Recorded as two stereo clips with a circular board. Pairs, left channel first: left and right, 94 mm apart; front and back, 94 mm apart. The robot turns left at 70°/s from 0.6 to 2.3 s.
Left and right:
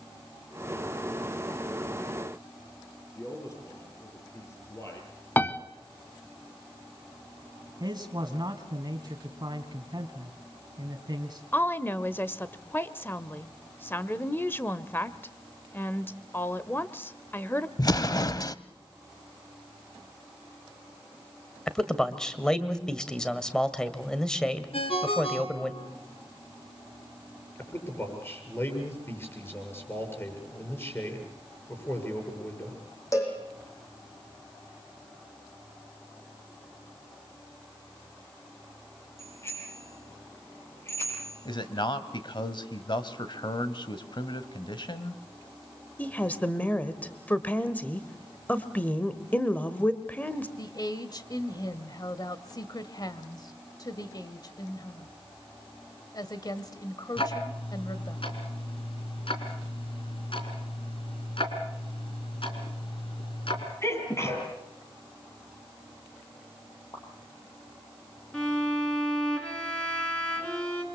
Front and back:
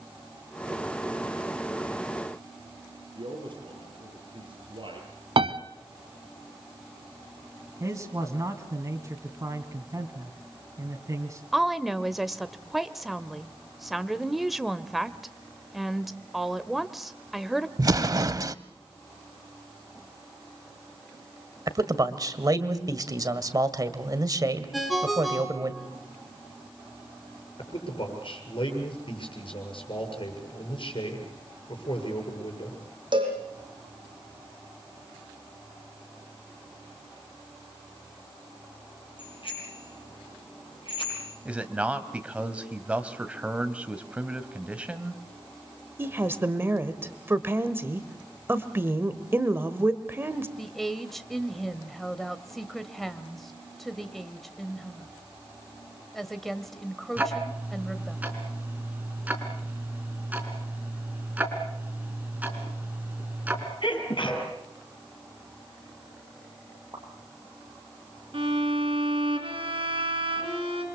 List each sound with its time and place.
3.1 s a man speaking: 150° left, 8 m
5.4 s a piano: 160° left, 0.9 m
7.8 s a man speaking: 130° right, 2 m
11.5 s a woman speaking: 95° left, 1.0 m
17.8 s an explosion: 135° left, 0.7 m
21.7 s a man speaking: 170° left, 1.7 m
24.7 s a ringtone: 90° left, 2.5 m
27.6 s a man speaking: 25° left, 8 m
33.1 s a cowbell: 150° left, 7.5 m
39.2 s a bicycle bell: 30° left, 7 m
41.5 s a man speaking: 105° left, 1.7 m
46.0 s a woman speaking: 145° left, 1.4 m
50.6 s a woman speaking: 85° left, 1.6 m
57.2 s ticking: 105° left, 3.5 m
63.8 s a sneeze: 30° left, 9 m
66.9 s a pop: 135° left, 6.5 m
68.3 s a violin: 170° left, 4 m